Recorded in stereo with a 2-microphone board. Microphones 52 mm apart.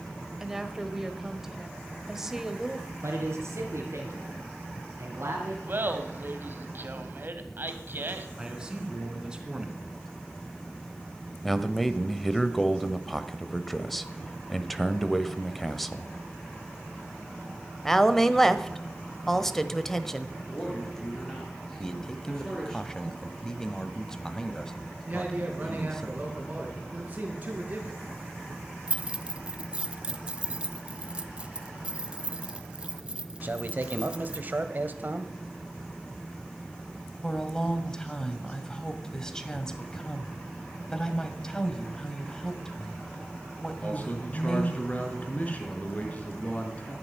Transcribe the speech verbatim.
and after we are come to him. I see a little... But it is a sickly thing. And gladly... Well, ladies and gentlemen, I get... I have seen the woman this morning. Now the maiden hid her gold in the pocket of her dress and turned away from the castle. Alamain left. All stood to attention. We had taken the precaution of leaving our roots behind us. The idea of running after a locomotive would seem too ridiculous. Shall we take him up, Mister Sharp? Asked Tom. For a long time, I've hoped this chance would come, that I might tell you how you've helped me. What also the charge to round commission on the way to the blonde town.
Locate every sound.
0.4 s a woman speaking: 10° right (ahead or behind), 1.3 m
3.0 s a man speaking: 60° right (ahead or behind), 2.5 m
5.7 s laughter: 45° right (ahead or behind), 1.9 m
8.4 s a man speaking: 15° right (ahead or behind), 3 m
11.4 s a man speaking: 5° left (ahead or behind), 1.0 m
17.9 s a woman speaking: 10° left (ahead or behind), 0.9 m
20.5 s a man speaking: 10° left (ahead or behind), 5 m
21.8 s a man speaking: 10° left (ahead or behind), 1.2 m
25.1 s a man speaking: 25° right (ahead or behind), 4 m
28.9 s keys jangling: 20° right (ahead or behind), 0.8 m
33.4 s a man speaking: 40° right (ahead or behind), 1.0 m
37.2 s a woman speaking: 10° left (ahead or behind), 1.9 m
43.8 s a man speaking: 30° left (ahead or behind), 4 m